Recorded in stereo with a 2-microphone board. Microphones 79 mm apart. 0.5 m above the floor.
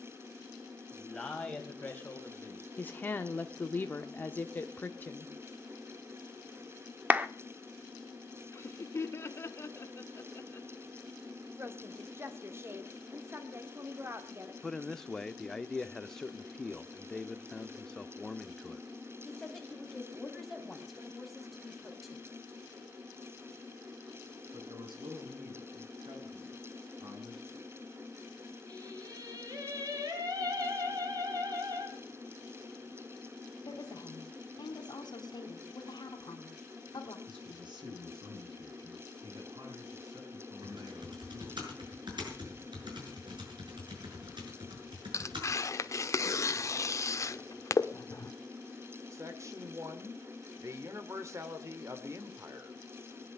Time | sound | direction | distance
0.9 | a man speaking | 5° left (ahead or behind) | 3.5 m
2.8 | a woman speaking | 25° left (ahead or behind) | 0.9 m
7.1 | a clap | 20° right (ahead or behind) | 0.9 m
8.5 | laughter | 35° left (ahead or behind) | 1.2 m
11.6 | a woman speaking | 35° right (ahead or behind) | 1.5 m
14.6 | a man speaking | 5° left (ahead or behind) | 0.8 m
19.2 | a woman speaking | centre (ahead or behind) | 3.5 m
24.5 | a man speaking | 80° right | 6 m
28.7 | singing | 55° right (ahead or behind) | 4 m
33.6 | a woman speaking | 70° left (ahead or behind) | 3 m
37.3 | a man speaking | 75° right (ahead or behind) | 6.5 m
39.2 | a man speaking | 80° right | 5.5 m
40.6 | typing on a keyboard | 80° right | 6 m
45.1 | tearing paper | 40° left (ahead or behind) | 0.8 m
49.1 | a man speaking | 40° right (ahead or behind) | 1.8 m